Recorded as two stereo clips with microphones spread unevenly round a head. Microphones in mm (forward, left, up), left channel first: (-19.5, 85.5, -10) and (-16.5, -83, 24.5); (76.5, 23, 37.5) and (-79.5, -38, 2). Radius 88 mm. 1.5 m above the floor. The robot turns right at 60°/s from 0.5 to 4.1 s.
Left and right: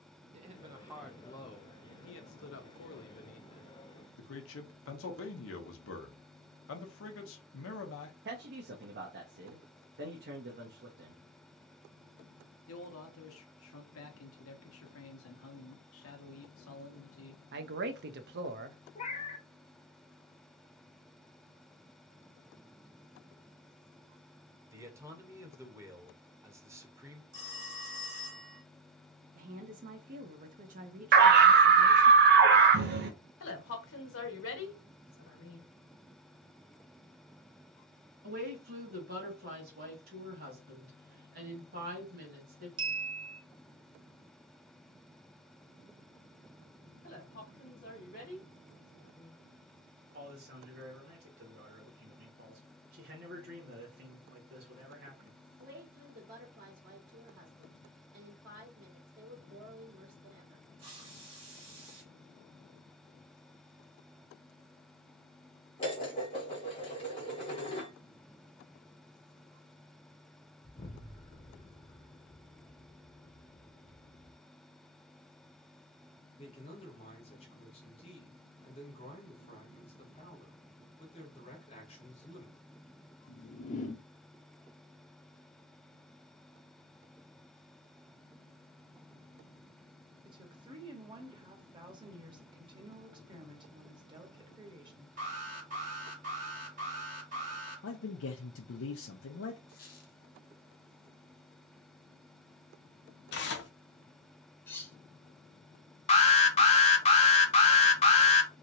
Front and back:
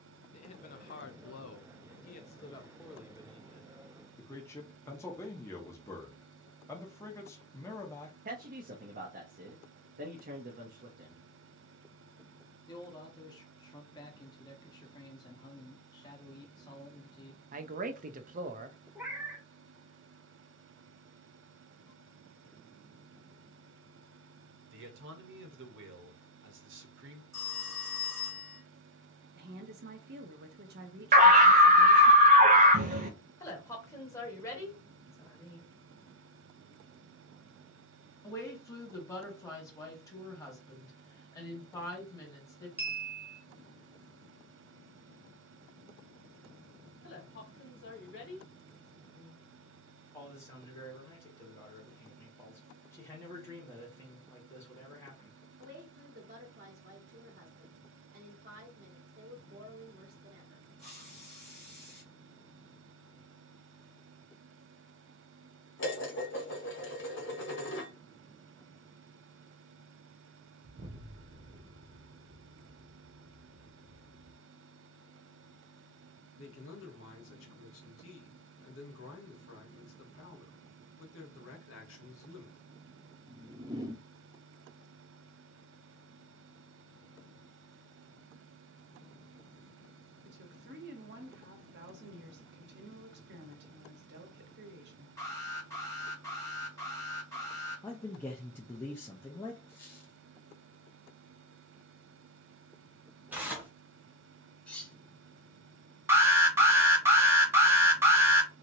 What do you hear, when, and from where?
0.3 s a man speaking: 30° right, 0.7 m; by 3.7 s 160° left, 0.7 m
4.2 s a man speaking: 95° left, 0.7 m
8.2 s a man speaking: 120° right, 0.8 m
12.7 s a man speaking: 85° left, 0.8 m
17.5 s a man speaking: 120° right, 0.6 m
18.9 s a cat meowing: 105° left, 0.7 m
24.7 s a man speaking: 165° right, 0.8 m
27.3 s a phone ringing: 65° right, 2 m
29.4 s a woman speaking: 120° right, 0.6 m
31.1 s a scream: 105° right, 0.5 m
33.4 s a woman speaking: 95° left, 1.2 m
38.2 s a woman speaking: 50° right, 1.6 m
42.8 s a clink: 70° right, 0.7 m
47.0 s a woman speaking: 45° left, 1.2 m
50.1 s a man speaking: 55° right, 1.4 m
55.6 s a woman speaking: 125° right, 1.4 m
60.8 s a hiss: 55° right, 1.9 m
65.8 s dishes clattering: 25° left, 1.4 m
70.6 s an explosion: 155° left, 0.7 m
76.4 s a man speaking: 35° left, 1.1 m
83.3 s a whoosh: 135° left, 0.6 m
90.2 s a woman speaking: 155° right, 1.0 m
95.2 s an alarm: 50° right, 1.6 m
97.8 s a man speaking: 90° left, 0.5 m
99.7 s a squeak: 75° left, 1.1 m
103.3 s tearing paper: 115° left, 0.8 m
104.7 s cutlery clinking: straight ahead, 0.5 m
106.1 s an alarm: 130° left, 0.7 m